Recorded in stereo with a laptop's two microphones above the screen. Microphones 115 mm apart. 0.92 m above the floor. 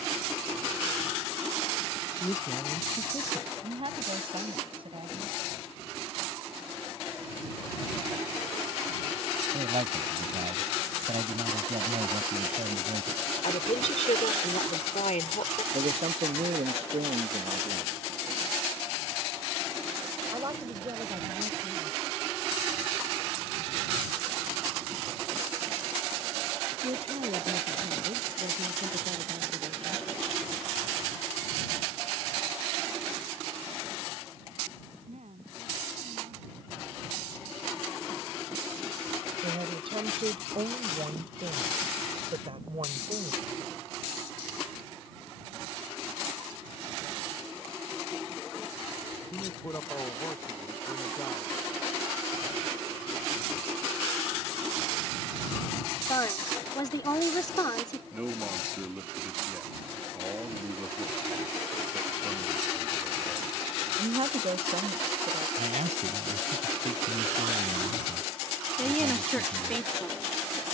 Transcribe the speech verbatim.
You can. You have to go find it today. I like it, but I did not yet know what you were trying to do. Add a pinch of sugar and let them fry in hot chocolate. There was something new and strange about that. I like it as well as I can. You'll try it, Missus Kennedy. There's no sympathetic observation. They had attempted only one thing, but that one thing. We need to put up our horses in the drive. Sorry, was the only response. No monster lifted its neck. All knew the hoof would set thunder over their heads. You had to go somewhere for that. I asked him if he could speak to me slowly and loudly. Say in a church faithfully.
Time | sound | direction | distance
2.1 | a man speaking | 25° left (ahead or behind) | ?
3.6 | a woman speaking | 50° right (ahead or behind) | ?
9.5 | a man speaking | 60° right (ahead or behind) | ?
13.4 | a woman speaking | 85° left | ?
15.7 | a man speaking | 65° right (ahead or behind) | ?
20.3 | a woman speaking | 35° right (ahead or behind) | ?
26.8 | a woman speaking | 60° right (ahead or behind) | ?
35.1 | a woman speaking | 75° right (ahead or behind) | ?
39.4 | a woman speaking | 50° right (ahead or behind) | ?
49.3 | a man speaking | 25° left (ahead or behind) | ?
56.1 | a woman speaking | 35° left (ahead or behind) | ?
58.1 | a man speaking | 10° right (ahead or behind) | ?
64.0 | a woman speaking | 60° right (ahead or behind) | ?
65.6 | a man speaking | 75° right (ahead or behind) | ?
68.8 | a woman speaking | 10° left (ahead or behind) | ?